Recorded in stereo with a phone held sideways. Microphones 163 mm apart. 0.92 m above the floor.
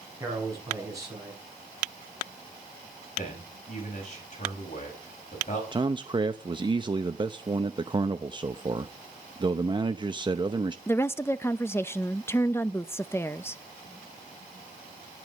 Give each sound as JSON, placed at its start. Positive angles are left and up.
{"t": 0.2, "sound": "a man speaking", "side_deg": -20, "distance_m": 6.5}
{"t": 3.2, "sound": "a man speaking", "side_deg": 50, "distance_m": 7.0}
{"t": 5.7, "sound": "a man speaking", "side_deg": -30, "distance_m": 0.6}
{"t": 10.9, "sound": "a woman speaking", "side_deg": 15, "distance_m": 0.5}